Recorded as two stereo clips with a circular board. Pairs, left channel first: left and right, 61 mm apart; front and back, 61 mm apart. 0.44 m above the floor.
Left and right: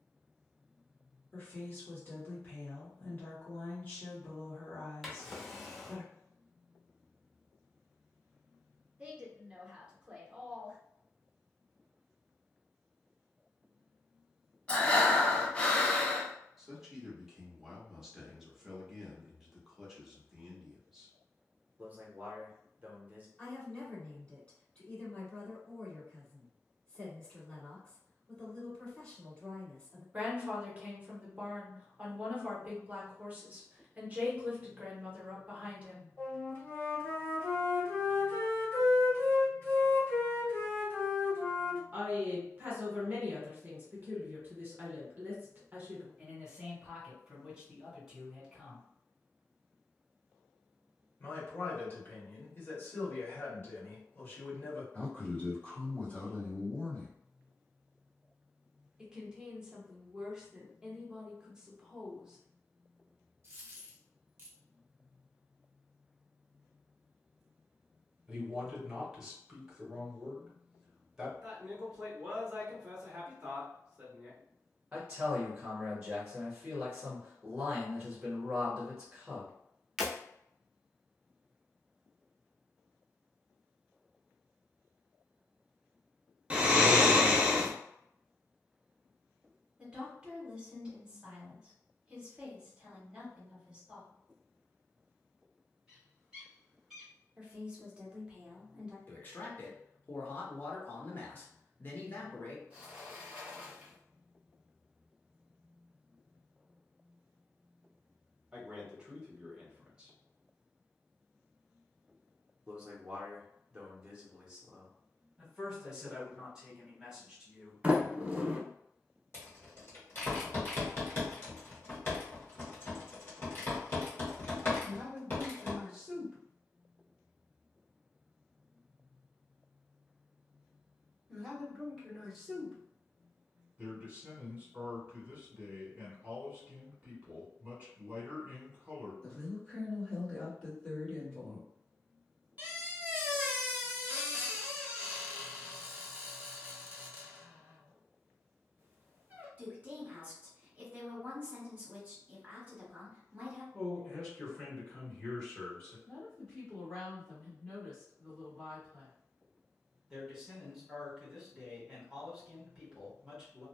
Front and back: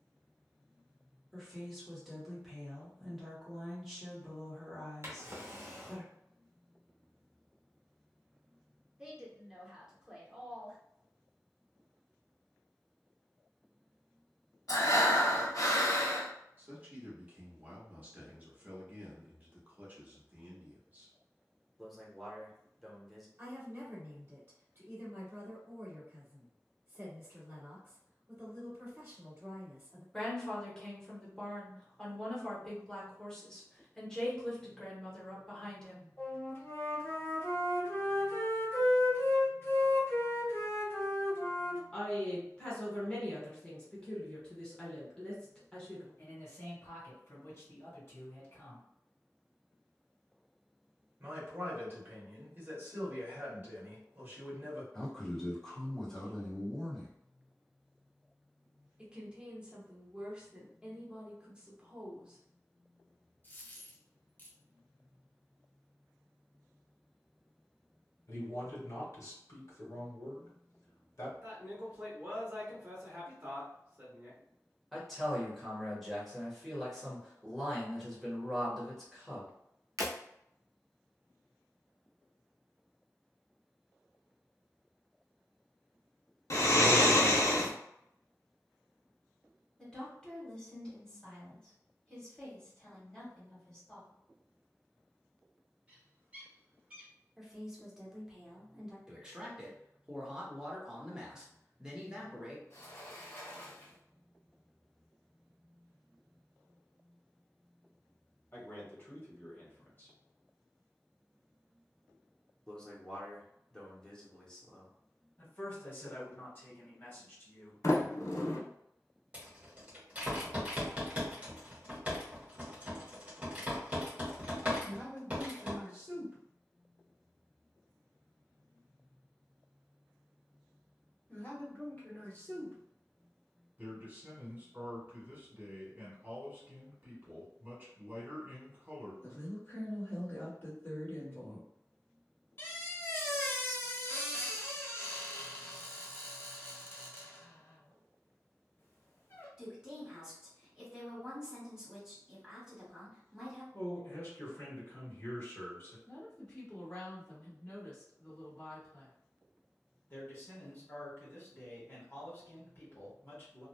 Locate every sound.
1.3 s a woman speaking: 90° left, 1.0 m
5.0 s a drawer: 175° right, 0.6 m
9.0 s a woman speaking: 115° right, 0.8 m
14.7 s breathing: 25° left, 0.5 m
16.6 s a man speaking: 165° right, 0.9 m
21.8 s a man speaking: 90° right, 0.8 m
23.4 s a woman speaking: 150° left, 1.8 m
30.1 s a woman speaking: 65° right, 0.8 m
36.2 s a flute: 40° left, 2.0 m
41.9 s a woman speaking: 60° right, 1.1 m
46.2 s a man speaking: 10° right, 1.9 m
51.2 s a man speaking: 130° left, 1.2 m
54.9 s a man speaking: 70° left, 1.0 m
59.0 s a woman speaking: 140° right, 0.8 m
63.4 s a dropped coin: 55° right, 0.6 m
68.3 s a man speaking: 10° right, 1.4 m
71.4 s a man speaking: 145° right, 0.9 m
74.9 s a man speaking: 90° right, 1.0 m
80.0 s breaking glass: 170° right, 0.8 m
86.5 s snoring: 20° right, 0.6 m
89.8 s a woman speaking: 50° right, 1.4 m
95.9 s a bird: 160° right, 1.4 m
97.4 s a woman speaking: 105° right, 0.8 m
99.1 s a man speaking: 110° left, 0.8 m
102.7 s a sliding door: 25° right, 1.3 m
108.5 s a man speaking: 20° right, 1.2 m
112.7 s a man speaking: 50° right, 0.7 m
115.4 s a man speaking: 20° right, 1.3 m
117.8 s a sliding door: 25° right, 0.5 m
119.3 s a rattle: 120° left, 1.2 m
124.8 s a man speaking: 150° right, 1.3 m
131.3 s a man speaking: 10° right, 1.1 m
133.8 s a man speaking: 140° right, 1.5 m
139.2 s a woman speaking: 25° left, 1.4 m
142.6 s a squeak: 40° right, 0.8 m
149.6 s a woman speaking: 110° right, 1.3 m
153.7 s a man speaking: 20° left, 1.7 m
156.1 s a woman speaking: 25° left, 1.2 m
160.1 s a man speaking: 15° right, 1.4 m